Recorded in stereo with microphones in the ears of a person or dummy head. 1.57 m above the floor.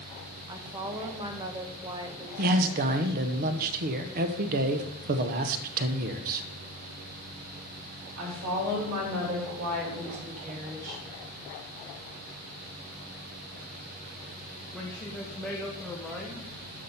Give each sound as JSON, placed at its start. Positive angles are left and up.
{"t": 0.5, "sound": "a woman speaking", "side_deg": -20, "distance_m": 1.5}
{"t": 2.4, "sound": "a man speaking", "side_deg": -50, "distance_m": 0.9}
{"t": 8.2, "sound": "a woman speaking", "side_deg": -50, "distance_m": 4.5}
{"t": 14.7, "sound": "a woman speaking", "side_deg": 5, "distance_m": 1.4}